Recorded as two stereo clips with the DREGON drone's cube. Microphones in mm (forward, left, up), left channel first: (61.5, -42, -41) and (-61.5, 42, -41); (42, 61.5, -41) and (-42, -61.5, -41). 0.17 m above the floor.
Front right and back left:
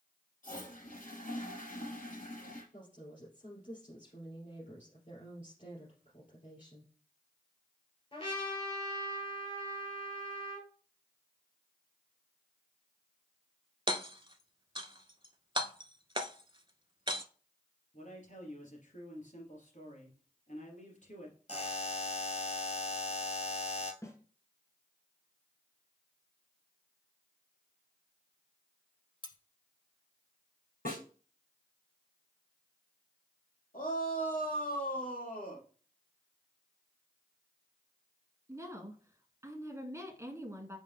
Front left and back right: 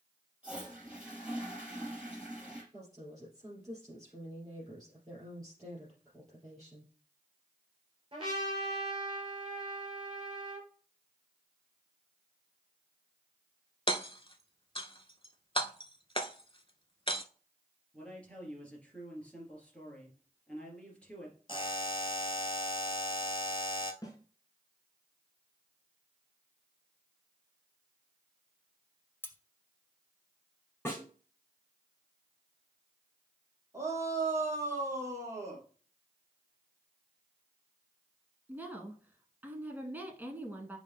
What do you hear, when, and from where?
0.4 s a toilet flushing: 40° right, 4 m
2.7 s a woman speaking: 65° right, 3 m
8.1 s a trumpet: 80° right, 2.5 m
13.9 s hammering: 100° left, 0.6 m
17.9 s a man speaking: 25° right, 2.5 m
21.5 s a buzzer: 5° left, 0.7 m
24.0 s a snare drum: 15° left, 1.7 m
29.2 s cutlery clinking: 10° right, 0.9 m
30.9 s a snare drum: 20° right, 4 m
33.7 s a shout: 55° right, 3.5 m
38.5 s a woman speaking: straight behind, 1.0 m